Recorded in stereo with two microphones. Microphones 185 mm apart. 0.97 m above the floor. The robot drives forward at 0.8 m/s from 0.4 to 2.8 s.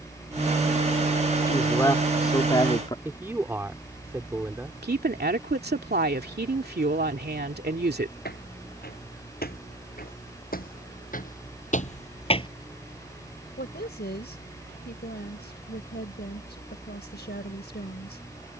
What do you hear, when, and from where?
1.5 s a man speaking: 15° left (ahead or behind); by 3.0 s 25° left (ahead or behind)
3.0 s a man speaking: 15° right (ahead or behind)
4.8 s a woman speaking: 60° right (ahead or behind)
8.2 s footsteps: 60° left (ahead or behind); by 12.5 s 25° left (ahead or behind)
13.6 s a woman speaking: 65° left (ahead or behind)